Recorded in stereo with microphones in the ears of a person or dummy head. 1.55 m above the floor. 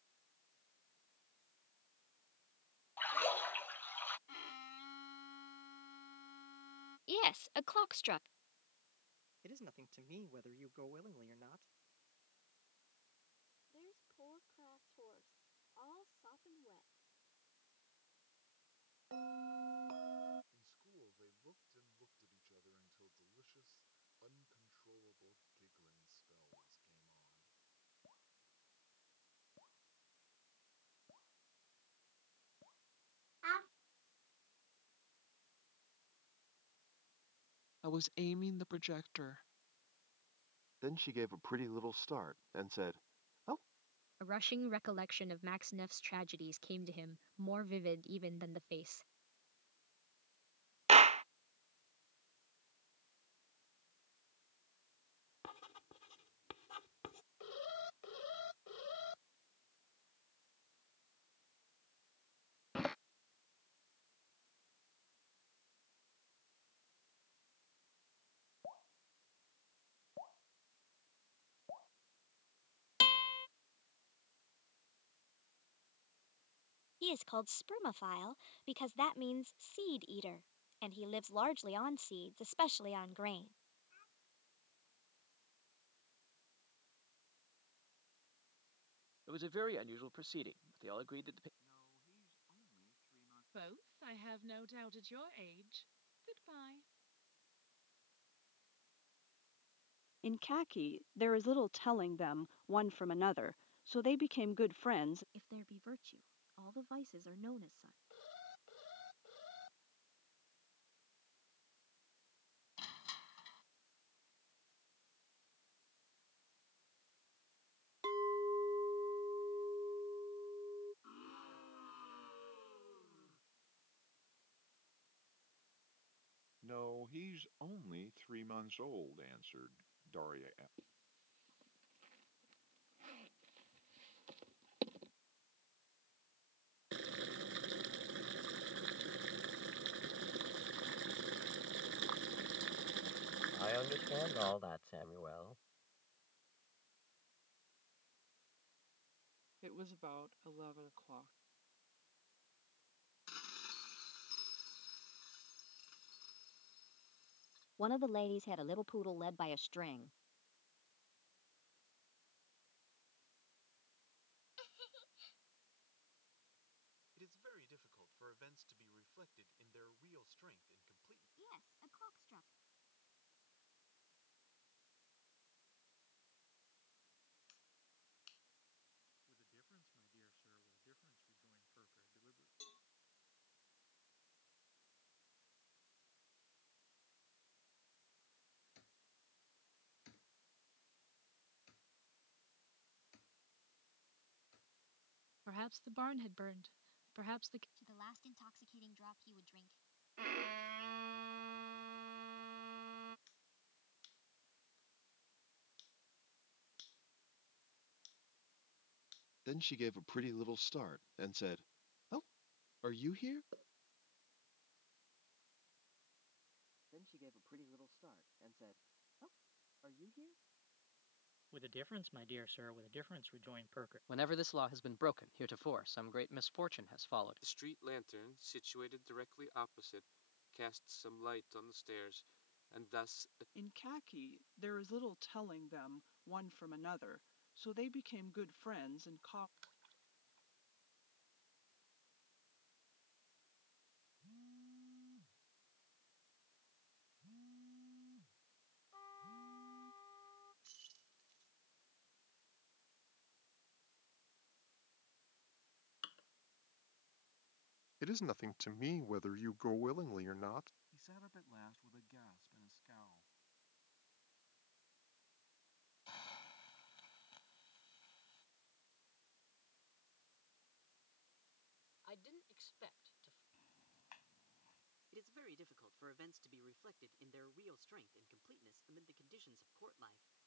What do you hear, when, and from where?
3.0 s a splash: 10° left (ahead or behind)
4.3 s a violin: 55° left (ahead or behind)
7.1 s a woman speaking: 55° left (ahead or behind)
9.4 s a man speaking: 50° right (ahead or behind)
13.7 s a woman speaking: 30° left (ahead or behind)
19.1 s a bell: 75° right (ahead or behind)
20.5 s a man speaking: 80° right
26.5 s dripping: 60° left (ahead or behind)
33.4 s a child speaking: 60° right (ahead or behind)
37.8 s a woman speaking: 70° left (ahead or behind)
40.8 s a man speaking: 20° right (ahead or behind)
44.2 s a woman speaking: 55° right (ahead or behind)
50.9 s a clap: 40° right (ahead or behind)
55.4 s writing: 35° left (ahead or behind)
57.4 s an alarm: 85° left
62.8 s a door slam: 5° right (ahead or behind)
68.6 s dripping: 55° left (ahead or behind)
73.0 s a guitar: 30° left (ahead or behind)
77.0 s a woman speaking: 40° left (ahead or behind)
83.9 s a child speaking: 40° left (ahead or behind)
89.3 s a man speaking: 25° right (ahead or behind)
91.6 s a man speaking: 50° left (ahead or behind)
93.5 s a woman speaking: 55° right (ahead or behind)
100.2 s a woman speaking: 35° left (ahead or behind)
105.3 s a woman speaking: 80° right
108.1 s an alarm: 85° left
112.8 s crushing: 75° left (ahead or behind)
118.0 s a clink: 20° right (ahead or behind)
121.0 s a scream: 75° left (ahead or behind)
126.6 s a man speaking: 45° right (ahead or behind)
130.8 s a zipper: 40° right (ahead or behind)
136.9 s boiling: 65° right (ahead or behind)
143.5 s a man speaking: 5° left (ahead or behind)
149.6 s a woman speaking: 40° right (ahead or behind)
153.3 s dishes clattering: 85° left
157.8 s a woman speaking: 30° left (ahead or behind)
164.6 s a giggle: 75° left (ahead or behind)
167.2 s a man speaking: 90° right
171.4 s a woman speaking: 60° left (ahead or behind)
177.5 s a finger snap: 75° left (ahead or behind)
179.3 s a man speaking: 60° left (ahead or behind)
182.6 s a cowbell: 30° left (ahead or behind)
188.8 s an alarm clock: 65° left (ahead or behind)
195.5 s a woman speaking: 75° right (ahead or behind)
197.8 s a woman speaking: 80° left
200.2 s a violin: 50° right (ahead or behind)
203.3 s a finger snap: 70° left (ahead or behind)
209.5 s a man speaking: 55° left (ahead or behind)
213.5 s a pop: 70° right (ahead or behind)
216.9 s a man speaking: 20° right (ahead or behind)
221.5 s a man speaking: 10° right (ahead or behind)
224.1 s a man speaking: 80° left
227.4 s a man speaking: 85° left
233.6 s a woman speaking: 80° left
239.6 s a splash: 70° right (ahead or behind)
244.2 s a phone buzzing: 70° right (ahead or behind)
248.9 s a trumpet: 20° left (ahead or behind)
250.6 s keys jangling: 85° right
256.0 s dishes clattering: 70° left (ahead or behind)
258.0 s a man speaking: 45° left (ahead or behind)
260.9 s a man speaking: 65° left (ahead or behind)
266.1 s a hiss: 25° left (ahead or behind)
272.0 s a man speaking: 75° left (ahead or behind)
273.5 s ticking: 40° left (ahead or behind)
275.1 s a man speaking: 70° right (ahead or behind)